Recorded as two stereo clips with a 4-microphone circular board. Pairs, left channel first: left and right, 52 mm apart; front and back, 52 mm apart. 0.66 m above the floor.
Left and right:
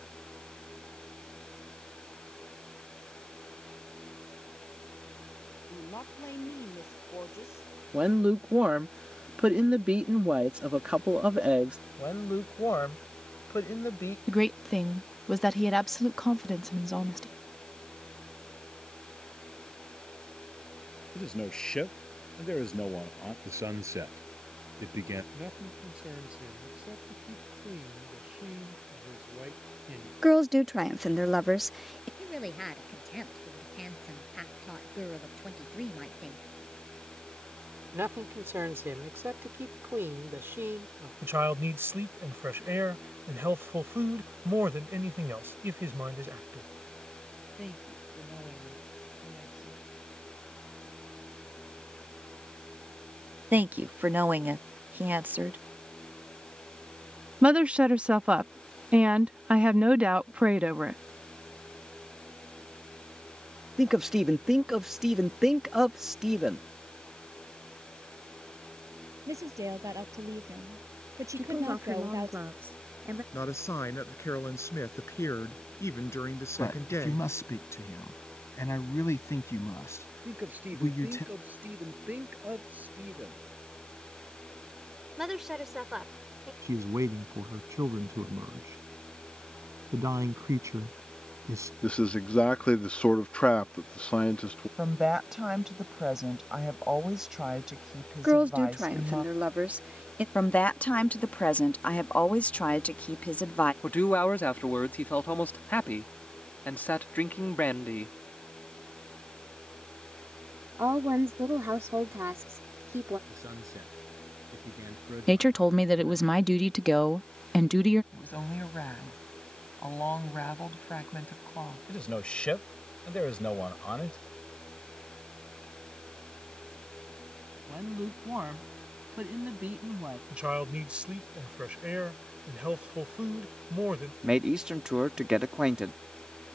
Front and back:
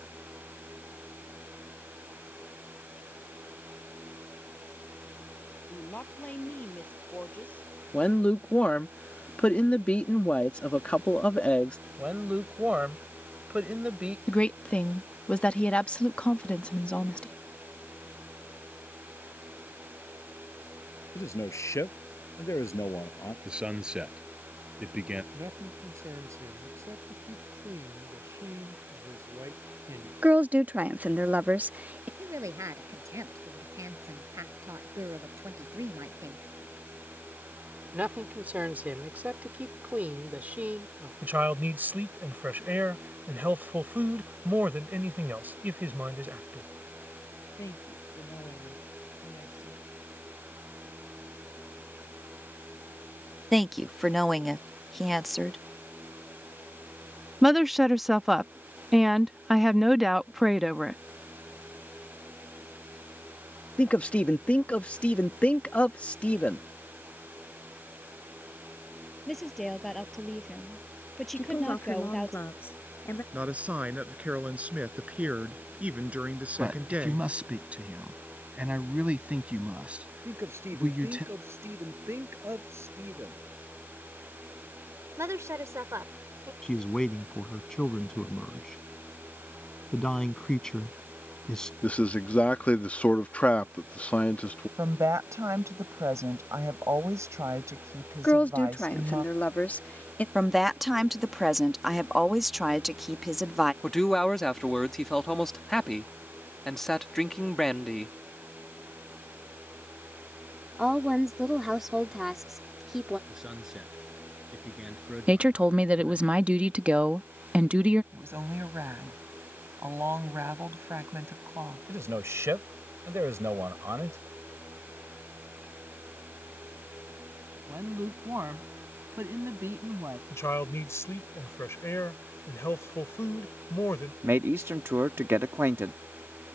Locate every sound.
5.7 s a woman speaking: 60° left
7.9 s a woman speaking: 40° right
12.0 s a woman speaking: 115° left
14.3 s a woman speaking: 15° left
21.1 s a man speaking: 15° left
23.4 s a man speaking: 105° right
25.3 s a man speaking: 160° right
30.2 s a woman speaking: 175° right
32.2 s a woman speaking: straight behind
37.9 s a man speaking: 125° right
41.2 s a man speaking: 130° right
47.6 s a woman speaking: 10° right
53.5 s a woman speaking: 85° right
57.4 s a woman speaking: 95° right
63.8 s a man speaking: 15° right
69.3 s a woman speaking: 85° right
71.4 s a woman speaking: 40° right
73.3 s a man speaking: 120° left
76.6 s a man speaking: 120° left
80.2 s a man speaking: 145° right
85.2 s a woman speaking: 170° right
86.6 s a man speaking: 75° right
91.8 s a man speaking: 45° left
94.8 s a woman speaking: 170° right
98.2 s a woman speaking: 40° right
100.3 s a woman speaking: 100° left
103.8 s a man speaking: 80° left
110.8 s a woman speaking: 95° right
113.3 s a man speaking: 100° right
115.3 s a woman speaking: 170° left
118.1 s a woman speaking: 145° left
121.9 s a man speaking: 160° left
127.7 s a woman speaking: 145° right
130.3 s a man speaking: 20° right
134.2 s a man speaking: 160° right